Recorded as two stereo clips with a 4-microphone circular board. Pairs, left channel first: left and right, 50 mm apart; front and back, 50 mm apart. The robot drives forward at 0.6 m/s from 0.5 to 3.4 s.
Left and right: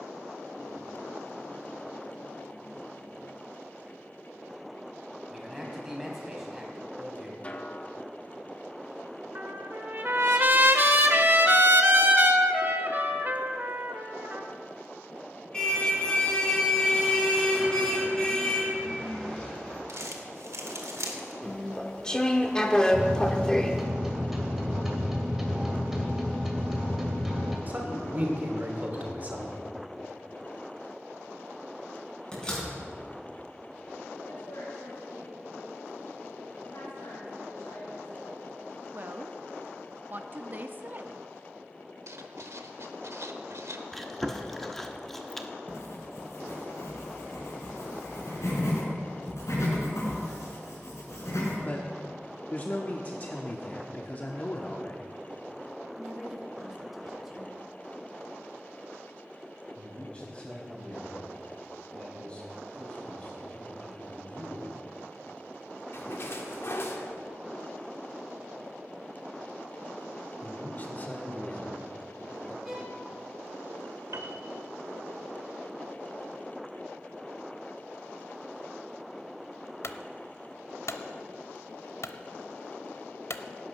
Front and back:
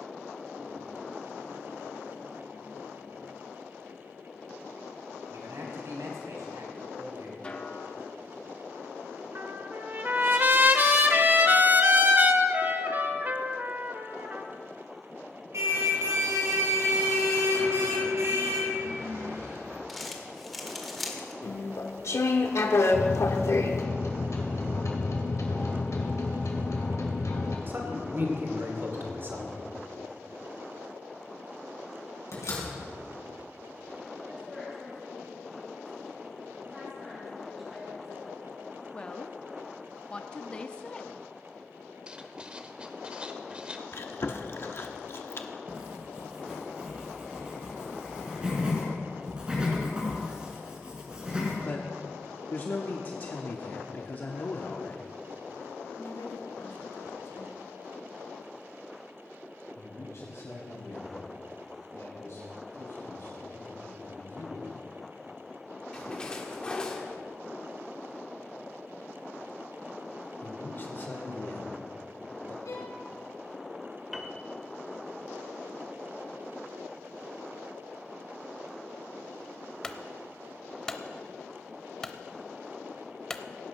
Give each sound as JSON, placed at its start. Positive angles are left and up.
{"t": 5.3, "sound": "a man speaking", "azimuth_deg": -175, "distance_m": 4.0}
{"t": 7.4, "sound": "a snare drum", "azimuth_deg": 50, "distance_m": 0.9}
{"t": 9.3, "sound": "a trumpet", "azimuth_deg": -135, "distance_m": 1.3}
{"t": 15.5, "sound": "a car horn", "azimuth_deg": 165, "distance_m": 3.5}
{"t": 19.9, "sound": "crumpling", "azimuth_deg": -90, "distance_m": 1.9}
{"t": 21.4, "sound": "chewing", "azimuth_deg": 20, "distance_m": 1.0}
{"t": 22.9, "sound": "a microwave", "azimuth_deg": -5, "distance_m": 2.5}
{"t": 27.7, "sound": "a man speaking", "azimuth_deg": -145, "distance_m": 2.5}
{"t": 32.3, "sound": "a door slam", "azimuth_deg": 20, "distance_m": 5.0}
{"t": 34.3, "sound": "a woman speaking", "azimuth_deg": 90, "distance_m": 4.0}
{"t": 38.9, "sound": "a woman speaking", "azimuth_deg": -60, "distance_m": 0.7}
{"t": 42.1, "sound": "writing", "azimuth_deg": -110, "distance_m": 1.0}
{"t": 43.9, "sound": "chewing", "azimuth_deg": 10, "distance_m": 1.0}
{"t": 45.7, "sound": "writing", "azimuth_deg": 110, "distance_m": 4.0}
{"t": 51.6, "sound": "a man speaking", "azimuth_deg": 45, "distance_m": 0.9}
{"t": 56.0, "sound": "a woman speaking", "azimuth_deg": -5, "distance_m": 3.0}
{"t": 59.8, "sound": "a man speaking", "azimuth_deg": 25, "distance_m": 5.0}
{"t": 65.9, "sound": "a splash", "azimuth_deg": 70, "distance_m": 1.6}
{"t": 70.4, "sound": "a man speaking", "azimuth_deg": 40, "distance_m": 2.5}
{"t": 72.7, "sound": "a violin", "azimuth_deg": -5, "distance_m": 4.0}
{"t": 74.1, "sound": "a piano", "azimuth_deg": -95, "distance_m": 0.9}
{"t": 79.8, "sound": "a clunk", "azimuth_deg": 80, "distance_m": 0.7}